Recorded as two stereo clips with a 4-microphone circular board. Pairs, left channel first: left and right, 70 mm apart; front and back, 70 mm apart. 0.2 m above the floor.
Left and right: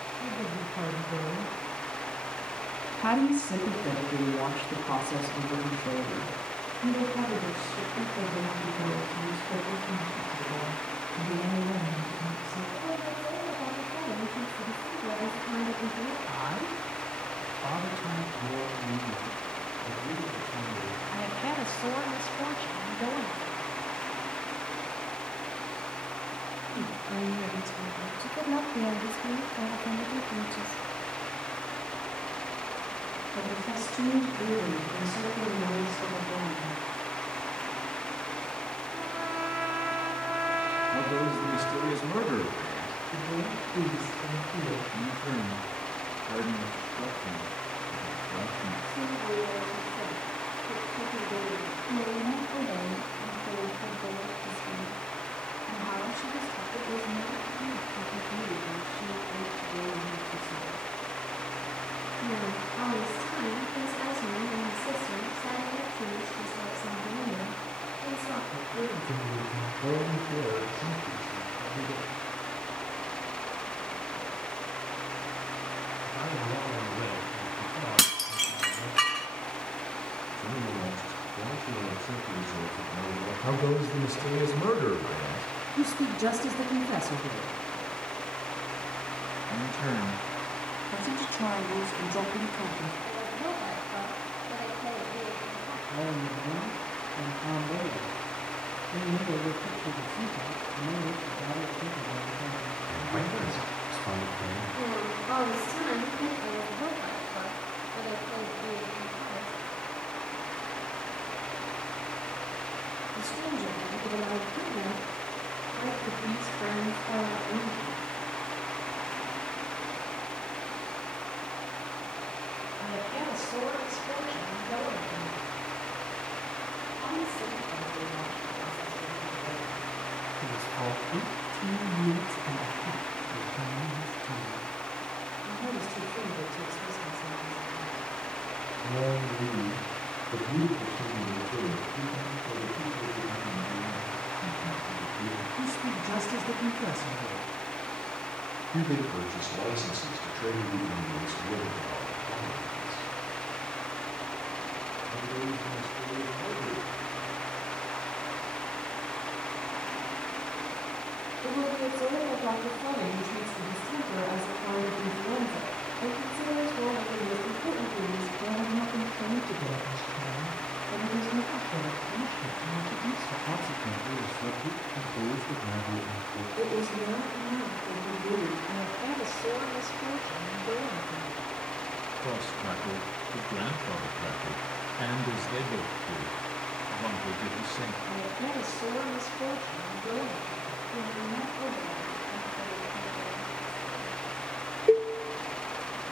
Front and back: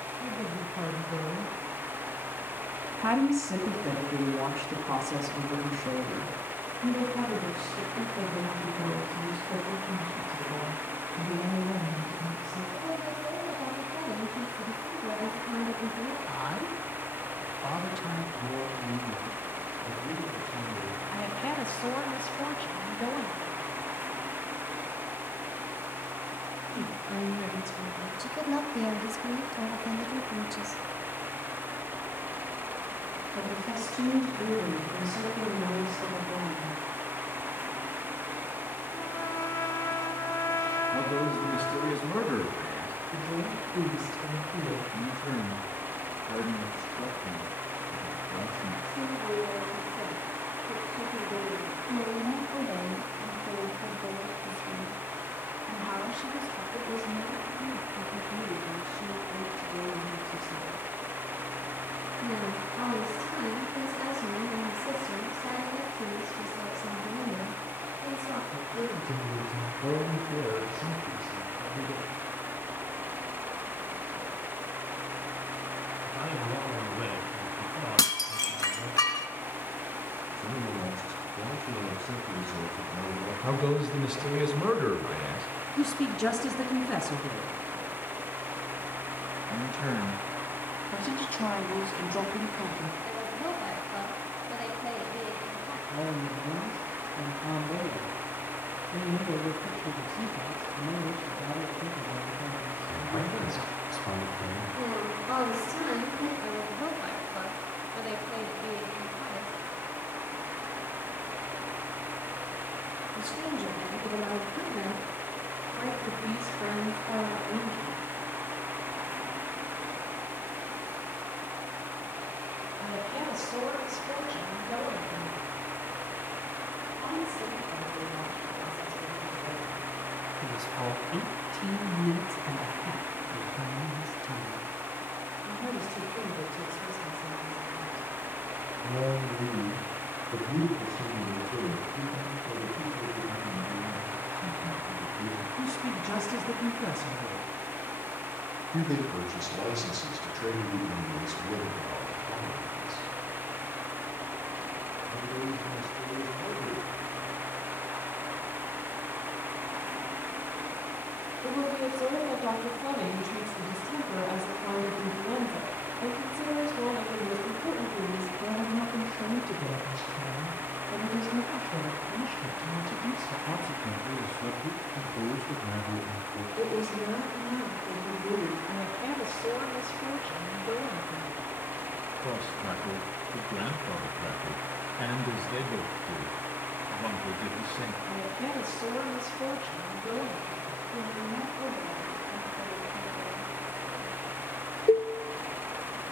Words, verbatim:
Patty sympathetically watched the process over her shoulder. You will probably just strictly forbidden people to use perfect comfortable and the only one who can say, oh, that's all about the father, which is to see what is kind of important. I? Father time your meaning. I have had a sore misfortune and going. Are you ready to move? She could not bear his brutal, authentic breaches. But the festooned breathing and circling noise of a blind. How goes the mysterious murder? The great beast in the field. In turn, pardon the structure. Some warriors who said, took forty days, no one away until her bullet was healed. And how she was kept it was not enough to conclude that she went to go in to serve. Now, all this time, Prince Esmond and his sister sat at their teas just like some women, and softly waiting to be to holy fair something every day. I am well on the way. Someone asked, why should I accept the results of my work? How goes the mysterious murder, I asked? You speak just as the confessor did. In turn, present trials and dropping couples. I am the one and Tom Bailey. In the middle of the picture of Seahawks, and then with the battle of Pinkerton on the ground. Why is it? It's fun thing. Now, all this time, I was a Hillfire Club, but I played A and college. The stranger had to allow Pinkerton, like the beast friend or anything. I have had a sore misfortune and going to me. Honestly, I don't know what the process was like. It was all eighteen minutes and a half behind his time. I heard his two fingertips whispering something like that. Well, indeed, the beautiful thing in the world, even for the people who haven't been you speak just as the confessor did. Here they purchase licenses to trade the universe with our followers. And those must be recovered. It will be observed that Doctor Fleming treats the distemper as a kind of influenza, and considers one of the most important things that have not been claimed to get at this time, and it is not a punishment to introduce the consequently the subject composed of matter and force. It was not enough that he did it. I have had a sore misfortune and going to me. Cross crackled, his grandfather crackled, and as they both did, Bunker did the same. I have had a sore misfortune and going to me. He had not over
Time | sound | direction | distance
0.2 | a man speaking | 65° right | 1.7 m
3.0 | a woman speaking | 155° left | 1.8 m
6.8 | a woman speaking | 140° right | 6 m
12.7 | a woman speaking | straight behind | 2.5 m
16.3 | a man speaking | 90° right | 1.5 m
18.4 | a man speaking | 130° right | 6.5 m
21.1 | a woman speaking | 40° left | 1.2 m
26.7 | a woman speaking | 55° right | 3.5 m
28.2 | a woman speaking | 90° left | 1.0 m
33.4 | a woman speaking | 175° left | 7 m
38.9 | a trumpet | 25° right | 1.0 m
40.9 | a man speaking | 10° left | 1.6 m
43.1 | a woman speaking | 160° right | 5.5 m
44.9 | a man speaking | 25° right | 1.6 m
48.9 | a woman speaking | 100° right | 5.5 m
51.9 | a woman speaking | 125° left | 1.5 m
56.7 | a woman speaking | 160° right | 3.5 m
62.2 | a woman speaking | straight behind | 2.5 m
68.5 | a man speaking | 145° right | 3 m
69.8 | a man speaking | 105° right | 2.5 m
76.1 | a man speaking | 120° left | 1.9 m
78.0 | dishes clattering | straight ahead | 1.1 m
80.3 | a man speaking | 130° right | 3 m
83.4 | a man speaking | 105° left | 1.5 m
85.8 | a woman speaking | 85° right | 2.0 m
89.5 | a man speaking | 150° left | 1.1 m
90.9 | a woman speaking | 55° left | 1.2 m
93.0 | a woman speaking | 85° right | 1.5 m
95.9 | a man speaking | 70° right | 2.0 m
102.9 | a man speaking | 15° right | 2.5 m
104.8 | a woman speaking | 165° left | 6 m
106.4 | a woman speaking | 80° right | 1.8 m
113.2 | a woman speaking | 110° right | 3.5 m
116.2 | a woman speaking | 155° left | 3 m
122.8 | a woman speaking | 165° right | 5 m
127.0 | a woman speaking | 170° left | 6 m
130.4 | a man speaking | 90° right | 1.6 m
135.4 | a woman speaking | 70° right | 3.5 m
138.8 | a man speaking | 150° left | 6.5 m
145.6 | a woman speaking | 70° right | 2 m
148.7 | a man speaking | 150° right | 5.5 m
155.1 | a man speaking | 5° right | 2.5 m
161.4 | a woman speaking | 105° right | 5 m
168.4 | a woman speaking | 100° right | 3.5 m
173.5 | a man speaking | 40° left | 1.2 m
176.6 | a woman speaking | 80° right | 4.5 m
178.7 | a woman speaking | 70° right | 2.5 m
182.2 | a man speaking | 10° left | 1.0 m
188.0 | a woman speaking | 120° right | 3.5 m
190.9 | a woman speaking | straight behind | 7.5 m
194.9 | a cowbell | 10° right | 0.9 m